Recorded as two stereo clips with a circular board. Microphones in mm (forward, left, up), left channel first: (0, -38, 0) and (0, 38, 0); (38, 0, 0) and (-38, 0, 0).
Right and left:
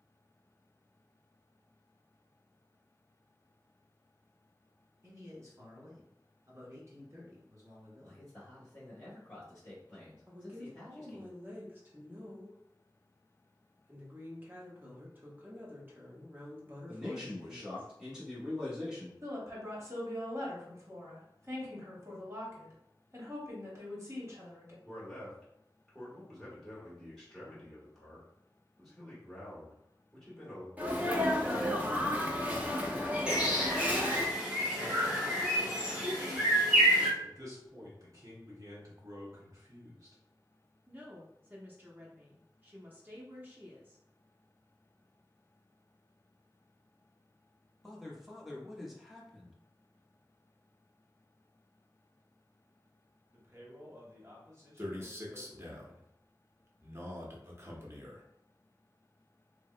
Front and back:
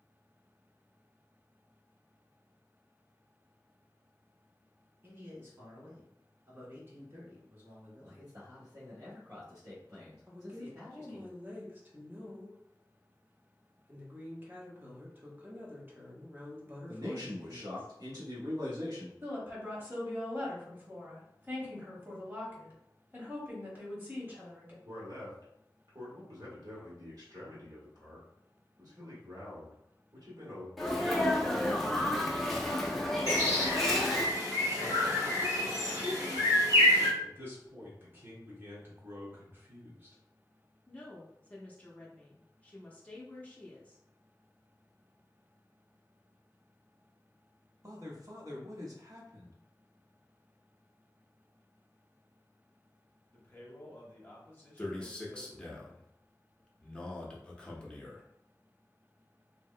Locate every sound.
5.0 s a man speaking: 130° left, 1.4 m
8.0 s a man speaking: 170° right, 1.5 m
10.3 s a woman speaking: 135° left, 0.9 m
16.9 s a man speaking: 170° left, 1.4 m
19.2 s a woman speaking: 125° left, 1.1 m
24.9 s a man speaking: 175° right, 1.6 m
30.8 s a sneeze: 85° left, 0.6 m
33.3 s a bird: 165° left, 1.1 m
37.2 s a man speaking: 125° left, 1.1 m
40.9 s a woman speaking: 50° left, 0.6 m
47.8 s a man speaking: 175° left, 0.7 m
53.3 s a man speaking: 50° left, 0.9 m
54.8 s a man speaking: 70° left, 0.7 m